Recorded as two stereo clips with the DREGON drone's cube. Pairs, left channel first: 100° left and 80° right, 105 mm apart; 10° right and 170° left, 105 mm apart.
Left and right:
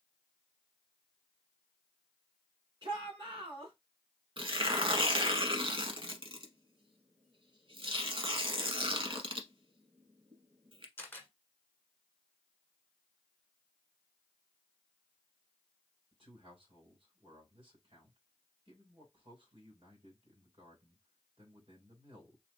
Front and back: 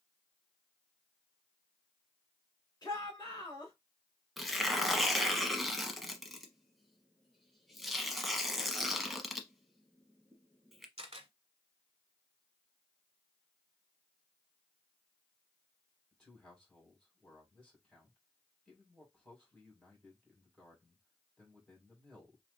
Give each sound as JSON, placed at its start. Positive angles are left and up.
{"t": 2.8, "sound": "a shout", "azimuth_deg": -60, "distance_m": 1.9}
{"t": 4.4, "sound": "tearing paper", "azimuth_deg": -100, "distance_m": 0.8}
{"t": 11.0, "sound": "a camera shutter", "azimuth_deg": 170, "distance_m": 1.2}
{"t": 16.1, "sound": "a man speaking", "azimuth_deg": -85, "distance_m": 2.5}